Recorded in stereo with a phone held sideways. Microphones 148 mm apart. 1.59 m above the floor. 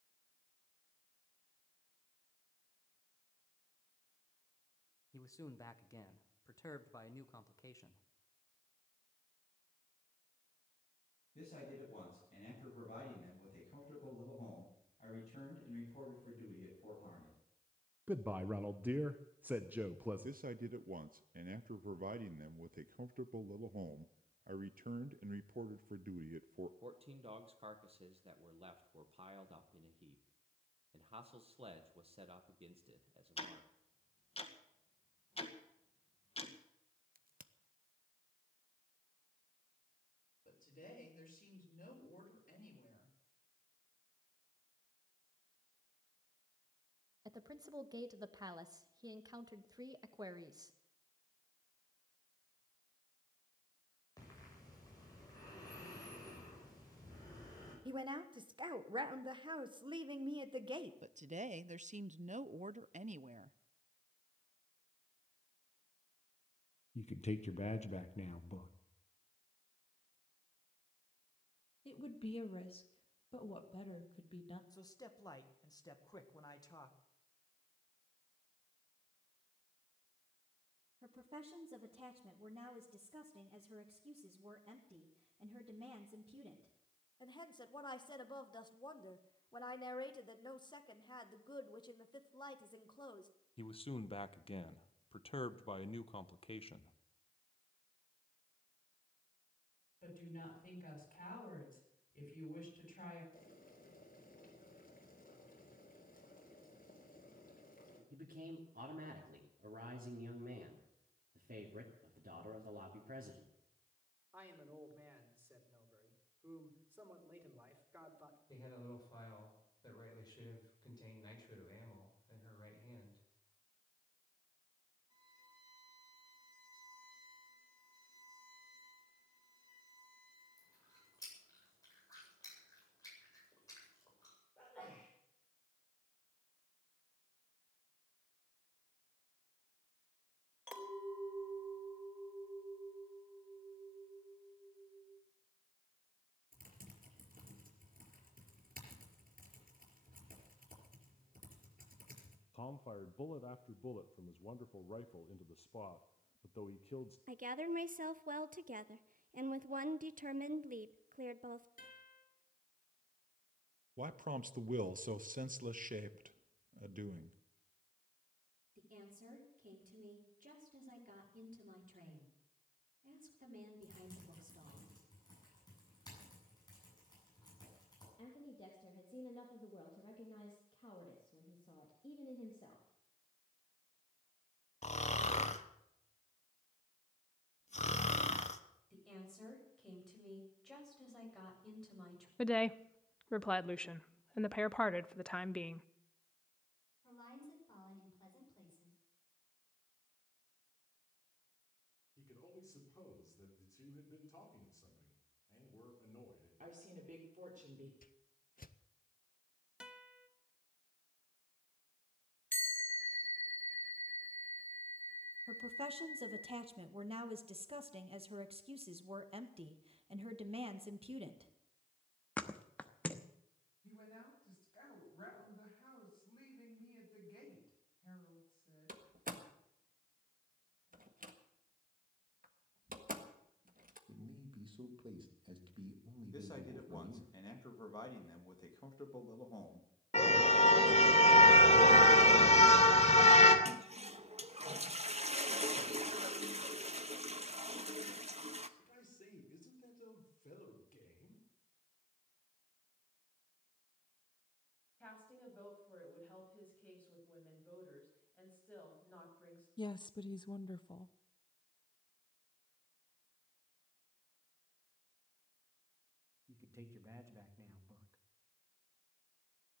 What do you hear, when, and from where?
5.1 s a man speaking: 20° left (ahead or behind), 1.1 m
11.3 s a man speaking: 50° left (ahead or behind), 10 m
18.1 s a man speaking: 10° right (ahead or behind), 0.8 m
20.2 s a man speaking: 70° right (ahead or behind), 0.6 m
26.8 s a man speaking: 40° right (ahead or behind), 1.3 m
33.4 s ticking: 40° left (ahead or behind), 2 m
37.1 s a crack: 75° right (ahead or behind), 0.8 m
40.5 s a woman speaking: 65° left (ahead or behind), 6.5 m
47.2 s a woman speaking: 25° right (ahead or behind), 1.4 m
54.2 s breathing: 25° left (ahead or behind), 7 m
57.9 s a woman speaking: 30° right (ahead or behind), 1.4 m
61.0 s a woman speaking: 55° right (ahead or behind), 0.5 m
67.0 s a man speaking: 50° left (ahead or behind), 1.0 m
71.8 s a woman speaking: 40° left (ahead or behind), 2 m
74.7 s a man speaking: 25° left (ahead or behind), 2.0 m
81.0 s a woman speaking: 40° right (ahead or behind), 2.5 m
87.2 s a woman speaking: 30° left (ahead or behind), 1.7 m
93.6 s a man speaking: 40° left (ahead or behind), 0.9 m
100.0 s a woman speaking: 65° left (ahead or behind), 9 m
103.3 s boiling: 70° left (ahead or behind), 4.5 m
108.1 s a man speaking: 80° right, 3 m
114.3 s a man speaking: 15° right (ahead or behind), 4 m
118.5 s a man speaking: 25° left (ahead or behind), 7 m
125.1 s a violin: 30° right (ahead or behind), 5 m
130.6 s chewing: 25° left (ahead or behind), 8.5 m
134.6 s a sneeze: 10° left (ahead or behind), 7 m
140.7 s a clink: 10° right (ahead or behind), 4 m
146.5 s typing on a keyboard: 70° right (ahead or behind), 4.5 m
152.5 s a man speaking: 45° left (ahead or behind), 0.7 m
157.3 s a woman speaking: 65° right (ahead or behind), 0.8 m
161.8 s a guitar: 70° left (ahead or behind), 4.5 m
164.0 s a man speaking: 65° right (ahead or behind), 0.9 m
168.8 s a woman speaking: 65° right (ahead or behind), 5 m
173.8 s typing on a keyboard: 25° left (ahead or behind), 8.5 m
178.2 s a woman speaking: 35° left (ahead or behind), 3 m
184.8 s snoring: 50° left (ahead or behind), 1.2 m
188.9 s a woman speaking: 5° left (ahead or behind), 8.5 m
192.4 s a woman speaking: 5° left (ahead or behind), 0.6 m
197.0 s a woman speaking: 30° left (ahead or behind), 7 m
202.2 s a man speaking: 20° left (ahead or behind), 5.5 m
206.6 s a woman speaking: 60° right (ahead or behind), 5 m
208.0 s a whoosh: 70° left (ahead or behind), 0.8 m
209.8 s a guitar: 5° right (ahead or behind), 1.4 m
212.5 s a bell: 10° left (ahead or behind), 2.5 m
215.5 s a woman speaking: 40° right (ahead or behind), 1.7 m
222.4 s a thud: 10° left (ahead or behind), 1.1 m
223.8 s a woman speaking: 35° left (ahead or behind), 10 m
228.9 s a door slam: 70° right (ahead or behind), 1.5 m
234.1 s a man speaking: 35° right (ahead or behind), 2.5 m
236.3 s a man speaking: 25° left (ahead or behind), 3 m
240.1 s a car horn: 50° left (ahead or behind), 2.5 m
243.7 s a toilet flushing: 45° right (ahead or behind), 1.0 m
248.8 s a man speaking: 60° left (ahead or behind), 5 m
255.0 s a woman speaking: 10° left (ahead or behind), 8 m
259.8 s a woman speaking: 30° left (ahead or behind), 0.6 m
266.5 s a man speaking: 20° right (ahead or behind), 2.5 m